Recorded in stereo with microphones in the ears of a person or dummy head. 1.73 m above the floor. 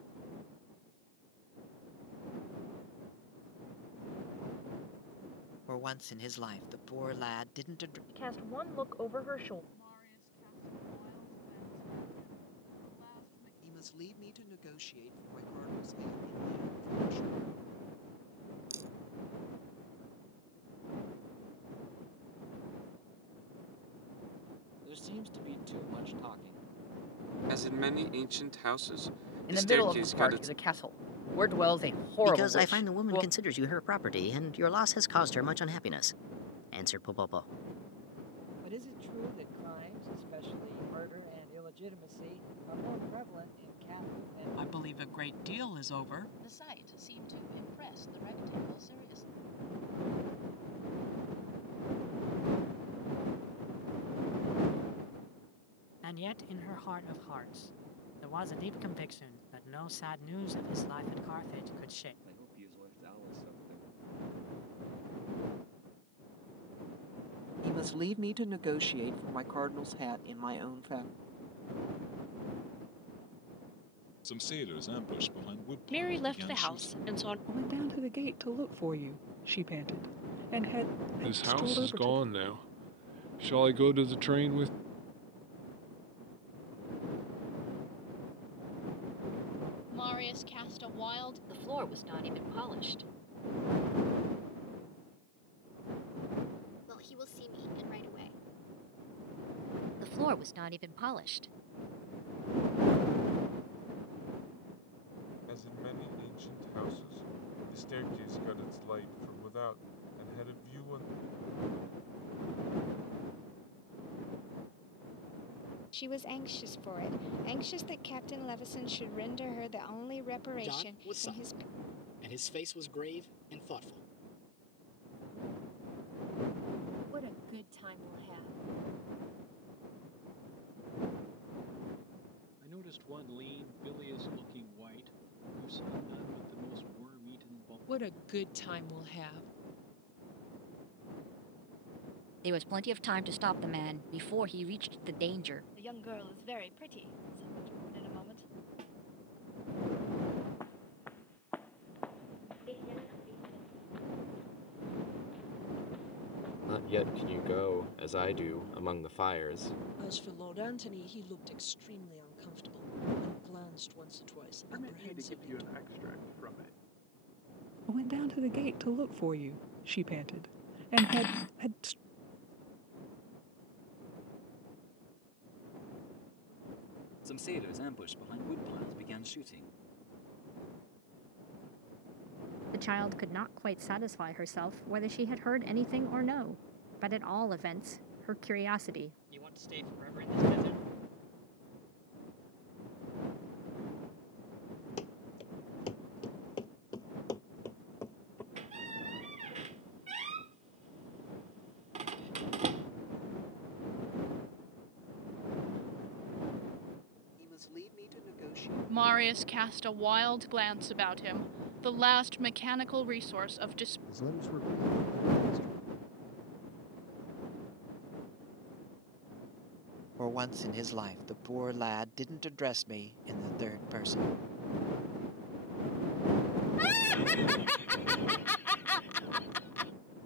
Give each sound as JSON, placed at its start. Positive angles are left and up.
{"t": 5.7, "sound": "a man speaking", "side_deg": 65}
{"t": 8.1, "sound": "a woman speaking", "side_deg": 10}
{"t": 9.7, "sound": "a woman speaking", "side_deg": 55}
{"t": 13.6, "sound": "a woman speaking", "side_deg": 80}
{"t": 18.7, "sound": "a rattle", "side_deg": -15}
{"t": 24.8, "sound": "a man speaking", "side_deg": -30}
{"t": 27.5, "sound": "a man speaking", "side_deg": -80}
{"t": 29.5, "sound": "a man speaking", "side_deg": 15}
{"t": 32.2, "sound": "a man speaking", "side_deg": 70}
{"t": 38.6, "sound": "a man speaking", "side_deg": -35}
{"t": 44.6, "sound": "a woman speaking", "side_deg": 70}
{"t": 46.4, "sound": "a woman speaking", "side_deg": 15}
{"t": 56.0, "sound": "a man speaking", "side_deg": 65}
{"t": 62.2, "sound": "a man speaking", "side_deg": -50}
{"t": 67.6, "sound": "a woman speaking", "side_deg": -25}
{"t": 74.2, "sound": "a man speaking", "side_deg": 45}
{"t": 75.9, "sound": "a woman speaking", "side_deg": 0}
{"t": 77.5, "sound": "a woman speaking", "side_deg": -15}
{"t": 81.2, "sound": "a man speaking", "side_deg": -30}
{"t": 89.9, "sound": "a woman speaking", "side_deg": 30}
{"t": 91.5, "sound": "a woman speaking", "side_deg": -5}
{"t": 96.9, "sound": "a woman speaking", "side_deg": 70}
{"t": 100.0, "sound": "a woman speaking", "side_deg": -45}
{"t": 105.5, "sound": "a man speaking", "side_deg": 70}
{"t": 115.9, "sound": "a woman speaking", "side_deg": 25}
{"t": 120.6, "sound": "a man speaking", "side_deg": 40}
{"t": 127.1, "sound": "a woman speaking", "side_deg": -25}
{"t": 132.6, "sound": "a man speaking", "side_deg": -20}
{"t": 137.9, "sound": "a woman speaking", "side_deg": 50}
{"t": 142.4, "sound": "a woman speaking", "side_deg": -40}
{"t": 145.8, "sound": "a woman speaking", "side_deg": 10}
{"t": 148.8, "sound": "a snare drum", "side_deg": -35}
{"t": 150.6, "sound": "footsteps", "side_deg": 10}
{"t": 156.7, "sound": "a man speaking", "side_deg": 30}
{"t": 160.0, "sound": "a woman speaking", "side_deg": 30}
{"t": 164.7, "sound": "a man speaking", "side_deg": 10}
{"t": 167.9, "sound": "a woman speaking", "side_deg": -35}
{"t": 171.0, "sound": "cutlery clinking", "side_deg": 10}
{"t": 177.2, "sound": "a man speaking", "side_deg": 45}
{"t": 182.7, "sound": "a woman speaking", "side_deg": -60}
{"t": 189.3, "sound": "a man speaking", "side_deg": -50}
{"t": 195.0, "sound": "running footsteps", "side_deg": 35}
{"t": 198.6, "sound": "a squeak", "side_deg": -35}
{"t": 207.4, "sound": "a woman speaking", "side_deg": 15}
{"t": 208.9, "sound": "a woman speaking", "side_deg": -45}
{"t": 214.1, "sound": "a man speaking", "side_deg": 65}
{"t": 220.2, "sound": "a man speaking", "side_deg": -15}
{"t": 226.8, "sound": "laughter", "side_deg": 10}